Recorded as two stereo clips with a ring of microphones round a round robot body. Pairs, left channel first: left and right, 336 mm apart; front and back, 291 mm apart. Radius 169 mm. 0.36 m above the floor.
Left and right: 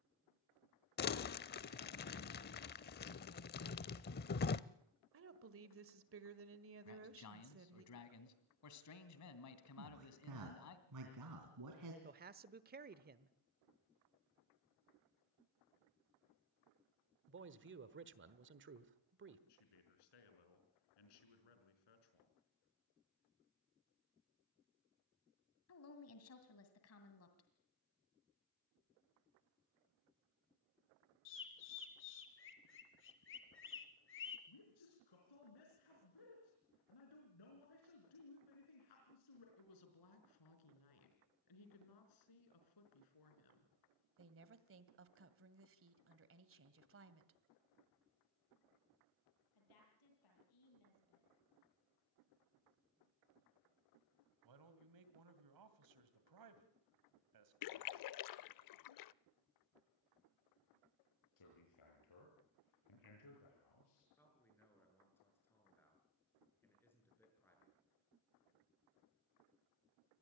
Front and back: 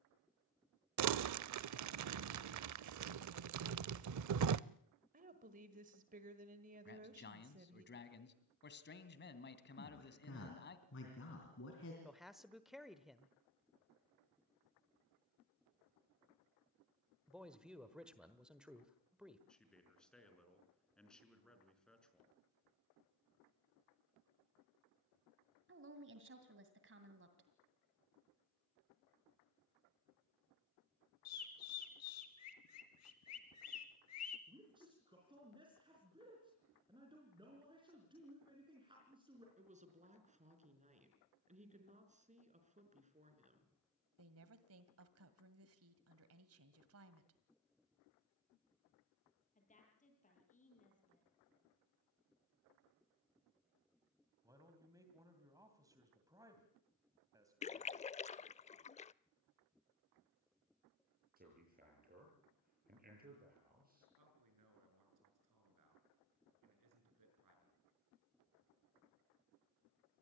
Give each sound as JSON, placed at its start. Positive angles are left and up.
{"t": 1.0, "sound": "crumpling", "azimuth_deg": 150, "distance_m": 0.6}
{"t": 5.1, "sound": "a woman speaking", "azimuth_deg": -125, "distance_m": 1.7}
{"t": 6.8, "sound": "a man speaking", "azimuth_deg": 50, "distance_m": 2.5}
{"t": 9.8, "sound": "a man speaking", "azimuth_deg": -55, "distance_m": 3.0}
{"t": 12.0, "sound": "a man speaking", "azimuth_deg": -90, "distance_m": 0.9}
{"t": 17.3, "sound": "a man speaking", "azimuth_deg": -95, "distance_m": 1.3}
{"t": 19.5, "sound": "a man speaking", "azimuth_deg": 90, "distance_m": 5.0}
{"t": 25.7, "sound": "a woman speaking", "azimuth_deg": 135, "distance_m": 2.0}
{"t": 31.2, "sound": "a bird", "azimuth_deg": 35, "distance_m": 2.0}
{"t": 34.5, "sound": "a man speaking", "azimuth_deg": 105, "distance_m": 4.5}
{"t": 39.6, "sound": "a woman speaking", "azimuth_deg": 115, "distance_m": 4.5}
{"t": 44.2, "sound": "a woman speaking", "azimuth_deg": -140, "distance_m": 1.7}
{"t": 49.5, "sound": "a woman speaking", "azimuth_deg": 65, "distance_m": 9.5}
{"t": 54.4, "sound": "a man speaking", "azimuth_deg": -100, "distance_m": 3.0}
{"t": 57.6, "sound": "a splash", "azimuth_deg": 70, "distance_m": 0.5}
{"t": 61.4, "sound": "a man speaking", "azimuth_deg": 120, "distance_m": 7.5}
{"t": 64.2, "sound": "a man speaking", "azimuth_deg": 175, "distance_m": 6.5}